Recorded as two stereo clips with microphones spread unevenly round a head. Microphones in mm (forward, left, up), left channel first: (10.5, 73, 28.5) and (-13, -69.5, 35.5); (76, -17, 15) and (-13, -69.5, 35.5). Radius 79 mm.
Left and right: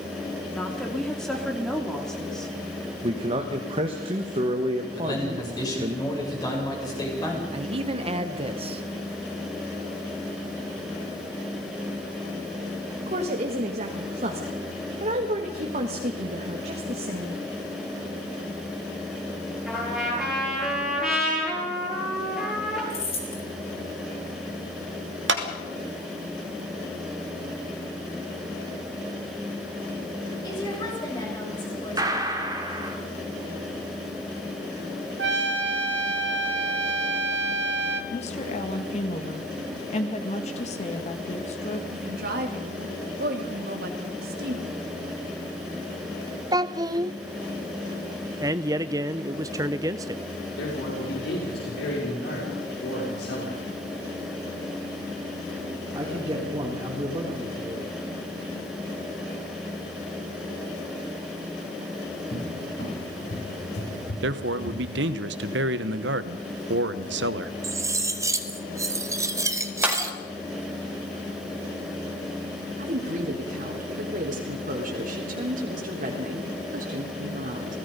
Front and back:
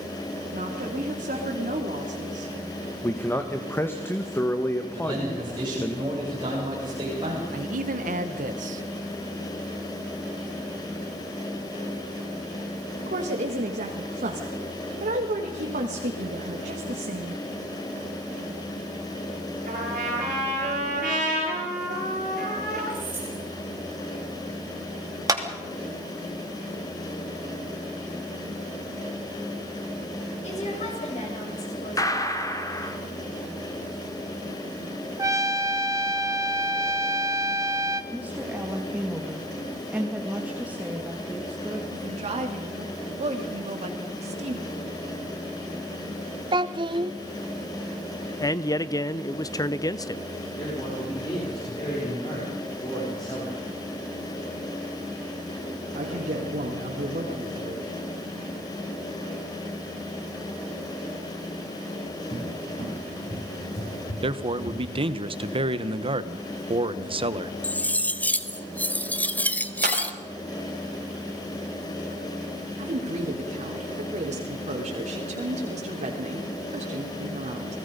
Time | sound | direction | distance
0.5 | a woman speaking | 170° left | 3 m
3.0 | a man speaking | 40° right | 1.6 m
5.0 | a man speaking | 150° left | 8 m
7.5 | a man speaking | 155° right | 1.6 m
13.1 | a woman speaking | 150° right | 2 m
19.7 | a trumpet | 170° left | 9.5 m
22.9 | keys jangling | 135° left | 3.5 m
25.3 | a clap | 90° right | 2.5 m
30.4 | a woman speaking | 15° left | 7.5 m
32.0 | a gunshot | 30° right | 2 m
35.2 | a trumpet | 90° right | 1.3 m
38.1 | a woman speaking | 130° left | 2 m
41.9 | a woman speaking | 130° right | 3 m
46.5 | a child speaking | 155° right | 0.7 m
48.4 | a man speaking | 30° right | 0.6 m
50.6 | a man speaking | 95° left | 5.5 m
55.9 | a man speaking | 170° right | 5 m
62.3 | a cupboard door | 65° left | 7 m
64.2 | a man speaking | 110° right | 1.2 m
67.6 | cutlery clinking | 55° right | 0.7 m
69.8 | a clap | straight behind | 5 m
72.8 | a woman speaking | 140° right | 3.5 m